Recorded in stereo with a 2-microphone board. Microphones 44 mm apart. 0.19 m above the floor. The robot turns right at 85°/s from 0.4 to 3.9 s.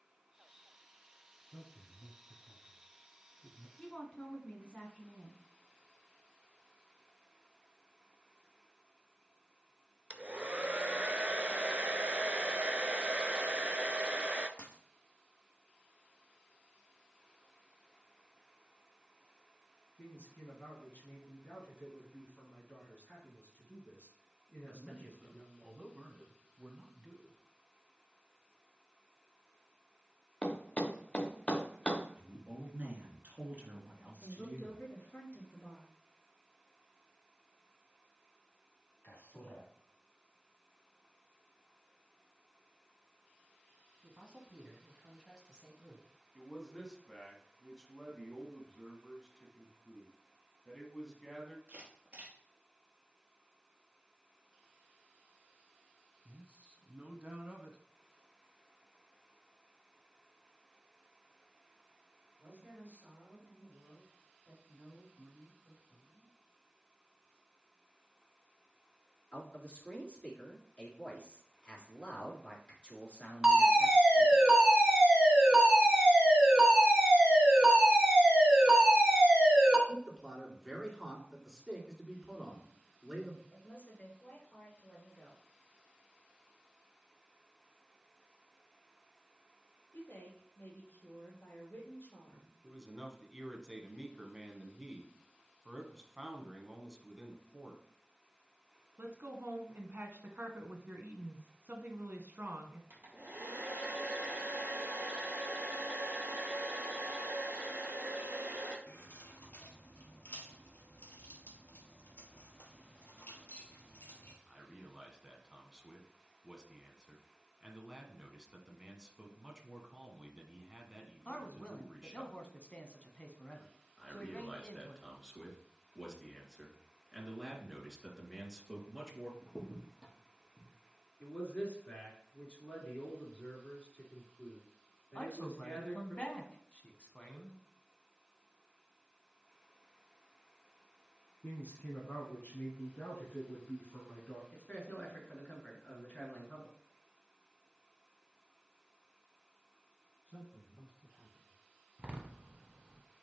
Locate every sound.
1.5 s a man speaking: 35° left (ahead or behind), 1.2 m; by 3.7 s 35° right (ahead or behind), 1.2 m
3.8 s a woman speaking: 20° left (ahead or behind), 1.7 m; by 5.4 s 25° left (ahead or behind), 1.7 m
10.1 s a hair dryer: 35° right (ahead or behind), 0.5 m
14.6 s a dropped coin: 25° left (ahead or behind), 2 m
20.0 s a man speaking: 40° left (ahead or behind), 2.0 m
24.6 s a man speaking: 20° right (ahead or behind), 1.3 m
30.4 s a thud: 25° left (ahead or behind), 1.2 m
32.2 s a woman speaking: 45° right (ahead or behind), 2.5 m
34.2 s a woman speaking: 50° left (ahead or behind), 3.5 m
39.0 s a man speaking: 55° left (ahead or behind), 4 m
44.0 s a man speaking: 20° right (ahead or behind), 1.7 m
46.4 s a man speaking: 10° left (ahead or behind), 1.8 m
51.7 s a camera shutter: 30° right (ahead or behind), 3.5 m
56.2 s a man speaking: 30° right (ahead or behind), 1.3 m
62.4 s a woman speaking: 45° right (ahead or behind), 3.5 m
69.3 s a man speaking: 25° left (ahead or behind), 3 m
73.4 s a fire alarm: 20° right (ahead or behind), 3 m
79.9 s a man speaking: 10° right (ahead or behind), 3 m
83.5 s a woman speaking: 45° left (ahead or behind), 3 m
89.9 s a woman speaking: 65° left (ahead or behind), 3.5 m
92.6 s a man speaking: 15° right (ahead or behind), 1.6 m
99.0 s a woman speaking: 50° right (ahead or behind), 1.4 m
102.9 s a hair dryer: 50° right (ahead or behind), 2 m
108.9 s keys jangling: 50° left (ahead or behind), 2.5 m
114.5 s a man speaking: 20° right (ahead or behind), 1.5 m
121.2 s a man speaking: 35° left (ahead or behind), 1.2 m
124.0 s a man speaking: 5° left (ahead or behind), 3 m
129.4 s a crack: 15° right (ahead or behind), 2.5 m
131.2 s a man speaking: 30° left (ahead or behind), 3.5 m
135.2 s a man speaking: 35° left (ahead or behind), 1.3 m
141.4 s a man speaking: 40° left (ahead or behind), 1.4 m
144.5 s a man speaking: 35° left (ahead or behind), 2.5 m
150.3 s a man speaking: 30° left (ahead or behind), 1.7 m
152.0 s a door slam: 30° right (ahead or behind), 1.4 m